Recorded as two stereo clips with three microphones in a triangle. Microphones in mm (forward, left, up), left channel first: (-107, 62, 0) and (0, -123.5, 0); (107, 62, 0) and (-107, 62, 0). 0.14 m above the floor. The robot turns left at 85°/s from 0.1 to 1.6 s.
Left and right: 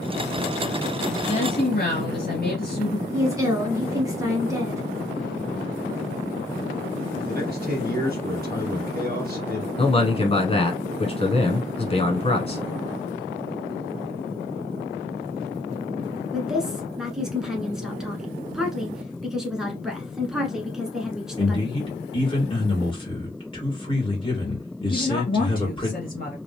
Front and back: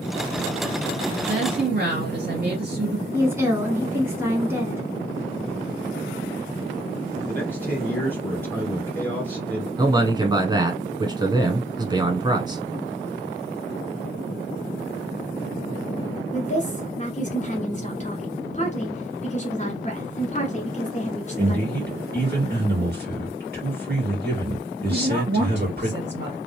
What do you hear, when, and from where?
1.3 s a woman speaking: straight behind, 2 m; by 3.0 s 155° left, 2 m
3.1 s a woman speaking: 115° right, 1.5 m
7.3 s a man speaking: 75° right, 1.6 m
9.8 s a man speaking: 135° left, 1.1 m
16.3 s a woman speaking: 25° left, 1.4 m
21.4 s a man speaking: straight behind, 2 m
24.9 s a woman speaking: 165° left, 2.0 m